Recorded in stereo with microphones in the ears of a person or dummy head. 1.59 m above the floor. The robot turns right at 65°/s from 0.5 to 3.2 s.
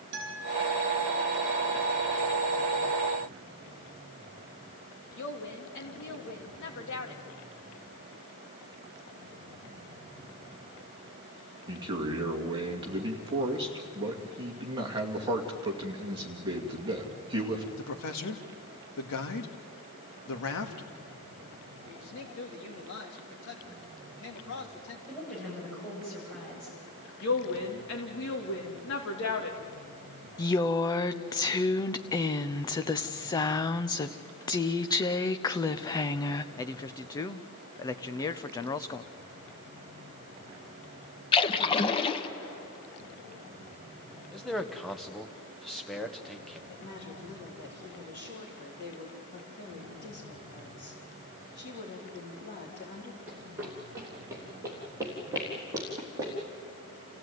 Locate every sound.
0.1 s a guitar: 65° right (ahead or behind), 5 m
5.2 s a woman speaking: 60° left (ahead or behind), 2.5 m
11.7 s a man speaking: 25° right (ahead or behind), 2.5 m
17.8 s a man speaking: 70° left (ahead or behind), 2 m
21.8 s a man speaking: 75° left (ahead or behind), 3.5 m
25.1 s a woman speaking: 5° left (ahead or behind), 10 m
27.2 s a woman speaking: 60° left (ahead or behind), 3 m
30.4 s a woman speaking: 15° left (ahead or behind), 0.8 m
36.5 s a man speaking: 15° left (ahead or behind), 0.8 m
41.3 s a splash: 25° left (ahead or behind), 1.2 m
44.3 s a man speaking: centre (ahead or behind), 1.3 m
46.7 s a woman speaking: 40° left (ahead or behind), 4.5 m
53.3 s running footsteps: 10° right (ahead or behind), 2 m; by 56.4 s 20° right (ahead or behind), 4.5 m